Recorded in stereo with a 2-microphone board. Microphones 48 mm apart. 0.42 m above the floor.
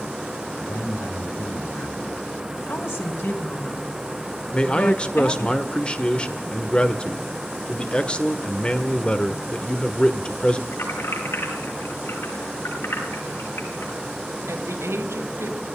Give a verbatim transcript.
May I express my appreciation and gratitude for the excellent and manly letter that you have written to President. At the age of fifty,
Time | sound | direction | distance
0.6 | a man speaking | 65° left (ahead or behind) | 3 m
2.7 | a woman speaking | 55° left (ahead or behind) | 3.5 m
4.5 | a man speaking | 20° left (ahead or behind) | 1.4 m
10.7 | keys jangling | 70° left (ahead or behind) | 5.5 m
14.5 | a woman speaking | 60° right (ahead or behind) | 2.5 m